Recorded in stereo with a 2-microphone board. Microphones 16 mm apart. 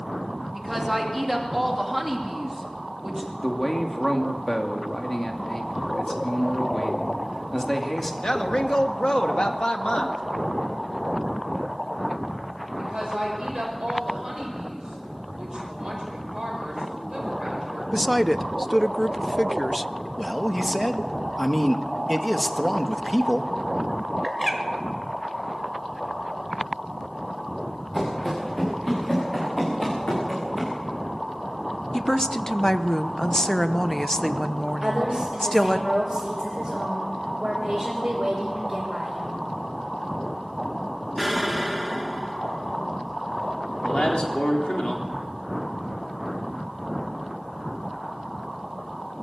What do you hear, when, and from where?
0.5 s a woman speaking: 5° right (ahead or behind), 2.5 m
3.4 s a man speaking: 15° left (ahead or behind), 2.5 m
8.2 s a man speaking: 55° left (ahead or behind), 1.6 m
12.8 s a woman speaking: 60° right (ahead or behind), 5 m
17.9 s a woman speaking: 5° right (ahead or behind), 0.5 m
20.2 s a man speaking: centre (ahead or behind), 1.3 m
24.2 s a bird: 10° right (ahead or behind), 2.5 m
27.9 s running footsteps: 35° left (ahead or behind), 8 m; by 30.8 s 45° left (ahead or behind), 7 m
31.9 s a woman speaking: 35° left (ahead or behind), 0.9 m
34.8 s a woman speaking: 50° right (ahead or behind), 5.5 m
41.2 s an explosion: 25° right (ahead or behind), 1.3 m
43.8 s a man speaking: 70° left (ahead or behind), 4 m